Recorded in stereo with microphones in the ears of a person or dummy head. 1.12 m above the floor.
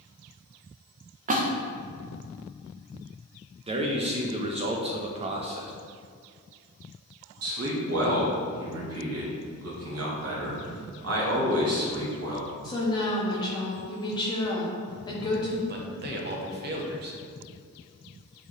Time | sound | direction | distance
1.3 | a splash | 35° right (ahead or behind) | 0.8 m
3.7 | a man speaking | 25° right (ahead or behind) | 0.9 m
7.4 | a man speaking | 70° right (ahead or behind) | 1.6 m
12.6 | a woman speaking | 25° left (ahead or behind) | 1.6 m
15.7 | a man speaking | 45° right (ahead or behind) | 1.0 m